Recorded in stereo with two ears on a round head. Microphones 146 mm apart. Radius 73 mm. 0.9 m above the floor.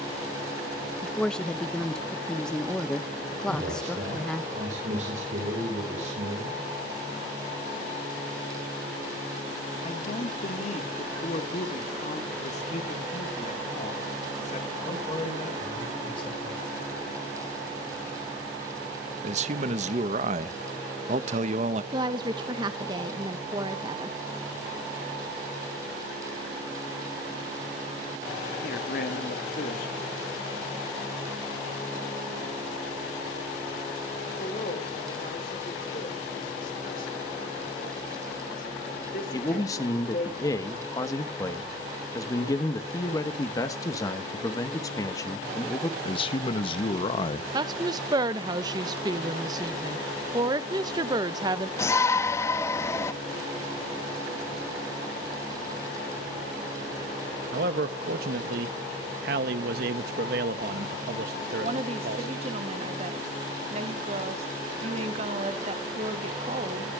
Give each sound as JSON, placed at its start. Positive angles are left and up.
{"t": 1.0, "sound": "a woman speaking", "side_deg": 5, "distance_m": 0.7}
{"t": 3.5, "sound": "a man speaking", "side_deg": -45, "distance_m": 3.5}
{"t": 9.8, "sound": "a man speaking", "side_deg": 45, "distance_m": 1.8}
{"t": 14.8, "sound": "a man speaking", "side_deg": 35, "distance_m": 5.0}
{"t": 19.2, "sound": "a man speaking", "side_deg": -45, "distance_m": 0.8}
{"t": 21.9, "sound": "a woman speaking", "side_deg": -25, "distance_m": 0.9}
{"t": 28.6, "sound": "a man speaking", "side_deg": 60, "distance_m": 1.5}
{"t": 34.4, "sound": "a woman speaking", "side_deg": 60, "distance_m": 3.5}
{"t": 39.3, "sound": "a man speaking", "side_deg": 20, "distance_m": 1.2}
{"t": 46.0, "sound": "a man speaking", "side_deg": 35, "distance_m": 0.8}
{"t": 47.5, "sound": "a woman speaking", "side_deg": -25, "distance_m": 0.7}
{"t": 51.8, "sound": "a shout", "side_deg": 20, "distance_m": 1.4}
{"t": 57.5, "sound": "a man speaking", "side_deg": -65, "distance_m": 0.7}
{"t": 61.6, "sound": "a woman speaking", "side_deg": -40, "distance_m": 1.7}